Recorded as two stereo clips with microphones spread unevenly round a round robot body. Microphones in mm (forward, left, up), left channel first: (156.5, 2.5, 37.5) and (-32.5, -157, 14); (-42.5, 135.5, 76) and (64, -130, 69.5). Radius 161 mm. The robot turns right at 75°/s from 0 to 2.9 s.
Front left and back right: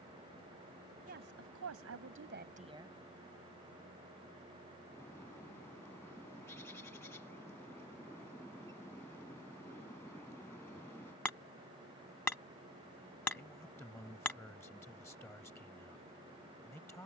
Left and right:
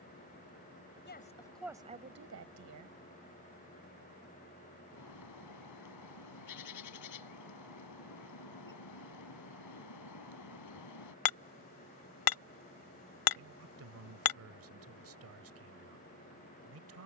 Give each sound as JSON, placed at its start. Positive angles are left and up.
{"t": 1.1, "sound": "a woman speaking", "azimuth_deg": 160}
{"t": 4.9, "sound": "a bird", "azimuth_deg": 125}
{"t": 11.2, "sound": "hammering", "azimuth_deg": 125}
{"t": 13.3, "sound": "a man speaking", "azimuth_deg": -40}